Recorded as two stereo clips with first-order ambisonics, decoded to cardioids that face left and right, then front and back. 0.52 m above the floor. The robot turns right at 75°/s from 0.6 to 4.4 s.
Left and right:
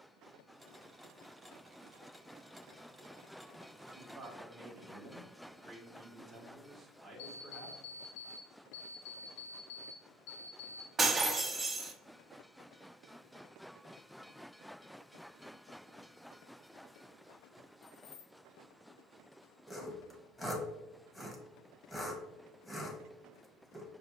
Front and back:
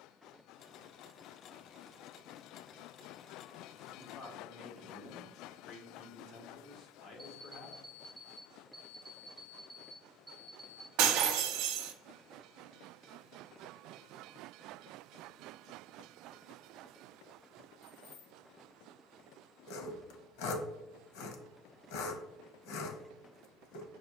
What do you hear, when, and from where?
3.9 s a man speaking: 55° right, 1.3 m; by 7.8 s 15° right, 1.3 m
7.2 s an alarm clock: 85° left, 1.6 m
11.0 s breaking glass: 165° right, 0.5 m
17.8 s keys jangling: 55° left, 0.6 m
19.7 s sawing: 5° left, 0.8 m